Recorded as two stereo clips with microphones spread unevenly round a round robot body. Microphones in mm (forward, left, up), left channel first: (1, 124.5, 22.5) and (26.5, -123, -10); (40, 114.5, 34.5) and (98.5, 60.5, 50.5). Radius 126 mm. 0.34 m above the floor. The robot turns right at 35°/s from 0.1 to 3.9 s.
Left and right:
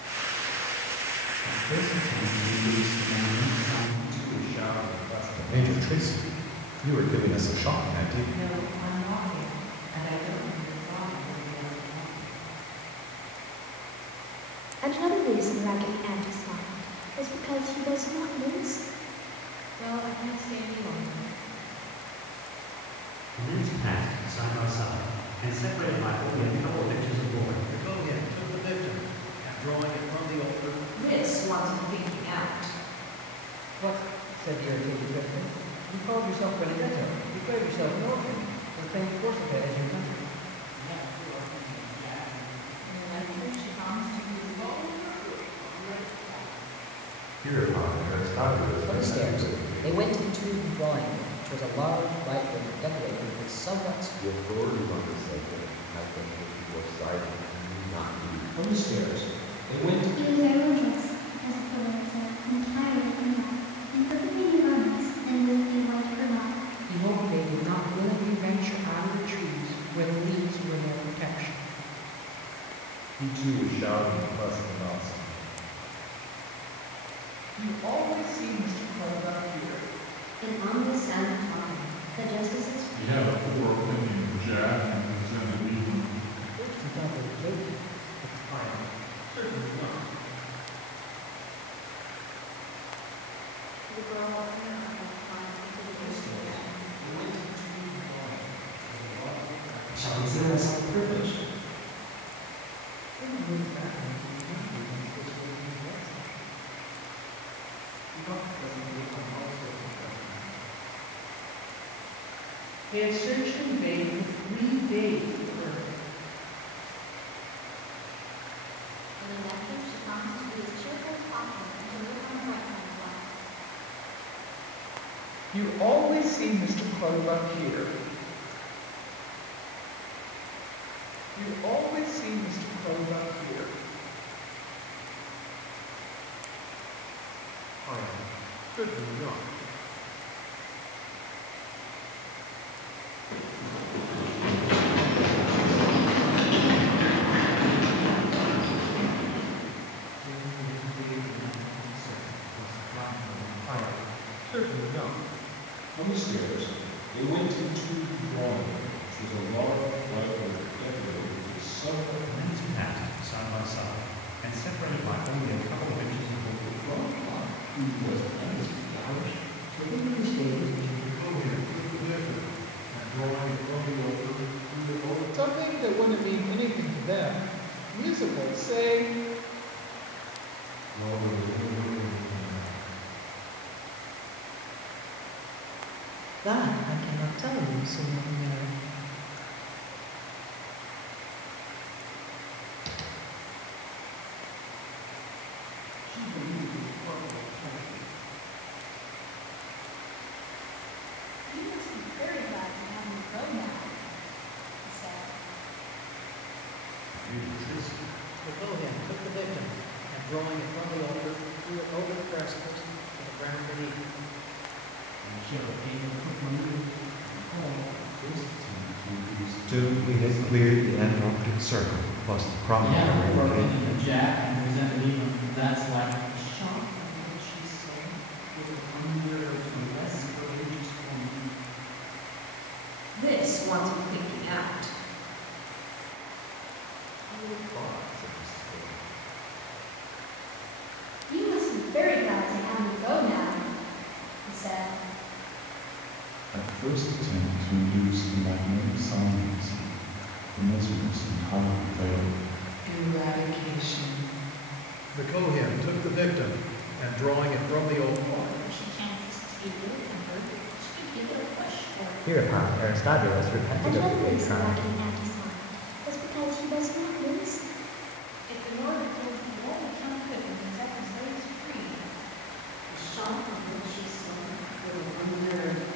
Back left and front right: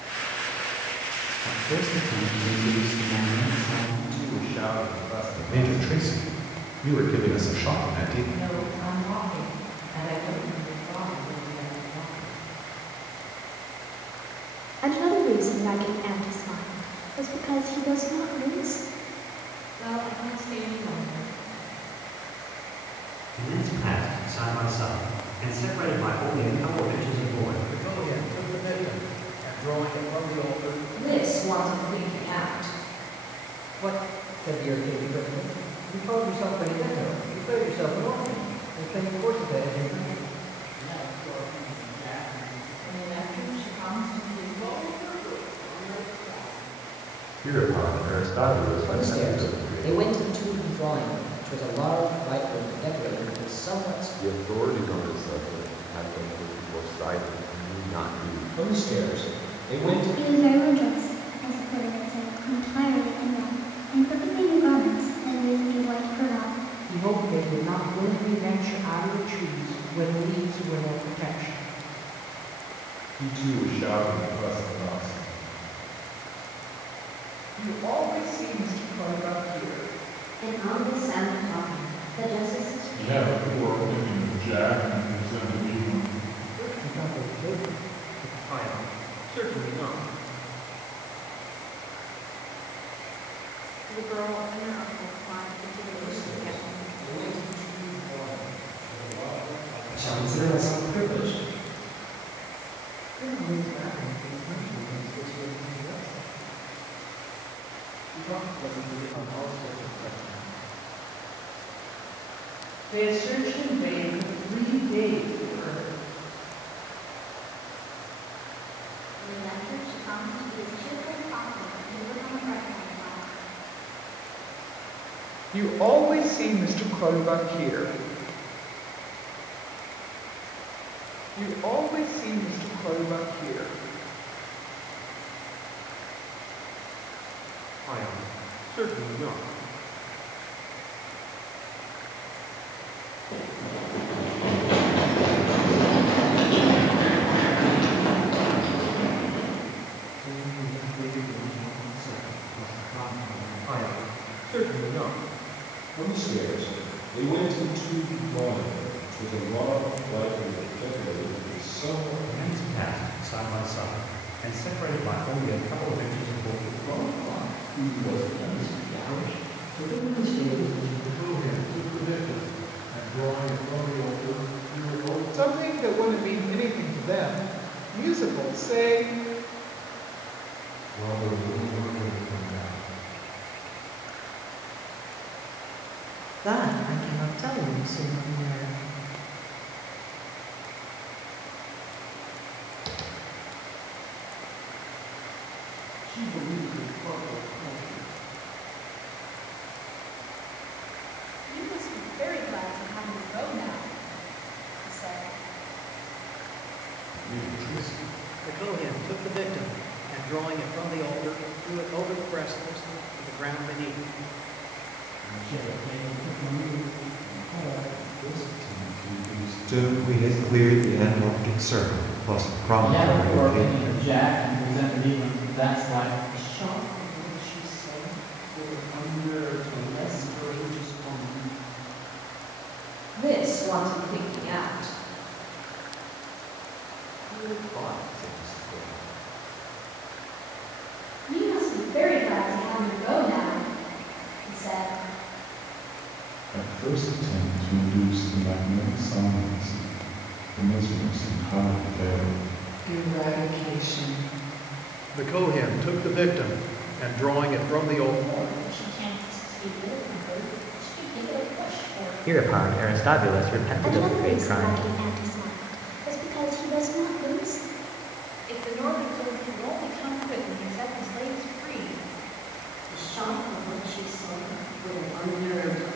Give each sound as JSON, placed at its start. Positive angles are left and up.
{"t": 1.4, "sound": "a man speaking", "azimuth_deg": 65, "distance_m": 1.3}
{"t": 4.0, "sound": "a man speaking", "azimuth_deg": 105, "distance_m": 1.6}
{"t": 5.4, "sound": "a man speaking", "azimuth_deg": -135, "distance_m": 1.0}
{"t": 8.3, "sound": "a woman speaking", "azimuth_deg": -140, "distance_m": 1.8}
{"t": 14.8, "sound": "a woman speaking", "azimuth_deg": -25, "distance_m": 0.9}
{"t": 19.8, "sound": "a woman speaking", "azimuth_deg": -150, "distance_m": 1.3}
{"t": 23.4, "sound": "a man speaking", "azimuth_deg": 15, "distance_m": 3.0}
{"t": 27.7, "sound": "a man speaking", "azimuth_deg": 125, "distance_m": 1.4}
{"t": 31.0, "sound": "a woman speaking", "azimuth_deg": 120, "distance_m": 3.0}
{"t": 33.8, "sound": "a man speaking", "azimuth_deg": -115, "distance_m": 1.1}
{"t": 40.8, "sound": "a man speaking", "azimuth_deg": 160, "distance_m": 3.0}
{"t": 42.8, "sound": "a woman speaking", "azimuth_deg": -75, "distance_m": 1.8}
{"t": 44.6, "sound": "a woman speaking", "azimuth_deg": -155, "distance_m": 1.9}
{"t": 47.4, "sound": "a man speaking", "azimuth_deg": -10, "distance_m": 2.0}
{"t": 48.9, "sound": "a man speaking", "azimuth_deg": -165, "distance_m": 1.1}
{"t": 54.2, "sound": "a man speaking", "azimuth_deg": 40, "distance_m": 1.0}
{"t": 58.6, "sound": "a man speaking", "azimuth_deg": -35, "distance_m": 2.0}
{"t": 60.2, "sound": "a woman speaking", "azimuth_deg": 75, "distance_m": 2.5}
{"t": 66.9, "sound": "a woman speaking", "azimuth_deg": -90, "distance_m": 1.1}
{"t": 73.2, "sound": "a man speaking", "azimuth_deg": 180, "distance_m": 1.0}
{"t": 77.6, "sound": "a woman speaking", "azimuth_deg": -20, "distance_m": 2.0}
{"t": 80.4, "sound": "a woman speaking", "azimuth_deg": -115, "distance_m": 1.5}
{"t": 83.0, "sound": "a man speaking", "azimuth_deg": -50, "distance_m": 1.8}
{"t": 86.4, "sound": "a man speaking", "azimuth_deg": -105, "distance_m": 1.0}
{"t": 88.5, "sound": "a man speaking", "azimuth_deg": 45, "distance_m": 1.9}
{"t": 93.9, "sound": "a woman speaking", "azimuth_deg": 80, "distance_m": 1.3}
{"t": 95.9, "sound": "a man speaking", "azimuth_deg": -40, "distance_m": 2.5}
{"t": 99.9, "sound": "a man speaking", "azimuth_deg": -175, "distance_m": 2.5}
{"t": 103.2, "sound": "a man speaking", "azimuth_deg": 0, "distance_m": 1.4}
{"t": 108.1, "sound": "a man speaking", "azimuth_deg": 180, "distance_m": 2.5}
{"t": 112.9, "sound": "a woman speaking", "azimuth_deg": 150, "distance_m": 2.5}
{"t": 119.2, "sound": "a woman speaking", "azimuth_deg": -110, "distance_m": 1.0}
{"t": 125.5, "sound": "a woman speaking", "azimuth_deg": 30, "distance_m": 1.2}
{"t": 131.4, "sound": "a woman speaking", "azimuth_deg": 120, "distance_m": 1.0}
{"t": 137.9, "sound": "a man speaking", "azimuth_deg": 10, "distance_m": 0.9}
{"t": 143.3, "sound": "running footsteps", "azimuth_deg": 125, "distance_m": 1.0}
{"t": 150.2, "sound": "a man speaking", "azimuth_deg": 145, "distance_m": 3.0}
{"t": 153.7, "sound": "a man speaking", "azimuth_deg": 5, "distance_m": 1.7}
{"t": 156.0, "sound": "a man speaking", "azimuth_deg": 145, "distance_m": 3.0}
{"t": 162.3, "sound": "a man speaking", "azimuth_deg": 140, "distance_m": 1.6}
{"t": 166.6, "sound": "a man speaking", "azimuth_deg": 165, "distance_m": 2.5}
{"t": 171.0, "sound": "a man speaking", "azimuth_deg": 170, "distance_m": 3.0}
{"t": 175.3, "sound": "a woman speaking", "azimuth_deg": -70, "distance_m": 0.9}
{"t": 180.9, "sound": "a man speaking", "azimuth_deg": 140, "distance_m": 2.5}
{"t": 186.4, "sound": "a woman speaking", "azimuth_deg": -85, "distance_m": 0.9}
{"t": 192.9, "sound": "tapping", "azimuth_deg": -25, "distance_m": 0.8}
{"t": 196.1, "sound": "a woman speaking", "azimuth_deg": -40, "distance_m": 2.5}
{"t": 201.5, "sound": "a woman speaking", "azimuth_deg": 20, "distance_m": 1.7}
{"t": 207.1, "sound": "a man speaking", "azimuth_deg": -50, "distance_m": 2.5}
{"t": 208.4, "sound": "a man speaking", "azimuth_deg": 40, "distance_m": 1.0}
{"t": 215.2, "sound": "a man speaking", "azimuth_deg": -80, "distance_m": 2.0}
{"t": 217.9, "sound": "a man speaking", "azimuth_deg": -30, "distance_m": 1.7}
{"t": 219.7, "sound": "a man speaking", "azimuth_deg": -15, "distance_m": 0.9}
{"t": 222.8, "sound": "a man speaking", "azimuth_deg": 145, "distance_m": 2.5}
{"t": 226.3, "sound": "a woman speaking", "azimuth_deg": -25, "distance_m": 2.0}
{"t": 233.2, "sound": "a woman speaking", "azimuth_deg": -85, "distance_m": 1.6}
{"t": 237.3, "sound": "a man speaking", "azimuth_deg": 135, "distance_m": 0.8}
{"t": 241.3, "sound": "a woman speaking", "azimuth_deg": -170, "distance_m": 1.5}
{"t": 246.5, "sound": "a man speaking", "azimuth_deg": -155, "distance_m": 1.7}
{"t": 252.8, "sound": "a woman speaking", "azimuth_deg": 90, "distance_m": 2.5}
{"t": 255.1, "sound": "a man speaking", "azimuth_deg": 100, "distance_m": 0.9}
{"t": 258.2, "sound": "a woman speaking", "azimuth_deg": -90, "distance_m": 2.0}
{"t": 262.3, "sound": "a man speaking", "azimuth_deg": 30, "distance_m": 0.9}
{"t": 263.8, "sound": "a woman speaking", "azimuth_deg": -25, "distance_m": 1.2}
{"t": 268.5, "sound": "a woman speaking", "azimuth_deg": 40, "distance_m": 2.0}
{"t": 272.9, "sound": "a woman speaking", "azimuth_deg": 25, "distance_m": 3.0}